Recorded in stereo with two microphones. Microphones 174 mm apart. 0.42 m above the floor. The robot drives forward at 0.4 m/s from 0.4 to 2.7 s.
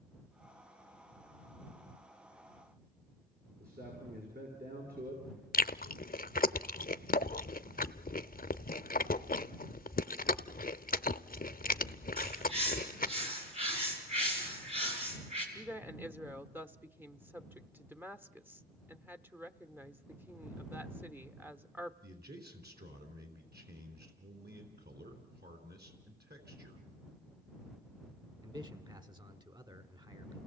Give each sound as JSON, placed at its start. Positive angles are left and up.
{"t": 3.6, "sound": "a man speaking", "side_deg": -60, "distance_m": 6.0}
{"t": 5.5, "sound": "chewing", "side_deg": 55, "distance_m": 0.5}
{"t": 12.2, "sound": "a bird", "side_deg": -35, "distance_m": 5.5}
{"t": 15.6, "sound": "a woman speaking", "side_deg": -10, "distance_m": 0.8}
{"t": 22.0, "sound": "a man speaking", "side_deg": -70, "distance_m": 4.0}
{"t": 28.4, "sound": "a man speaking", "side_deg": -25, "distance_m": 1.4}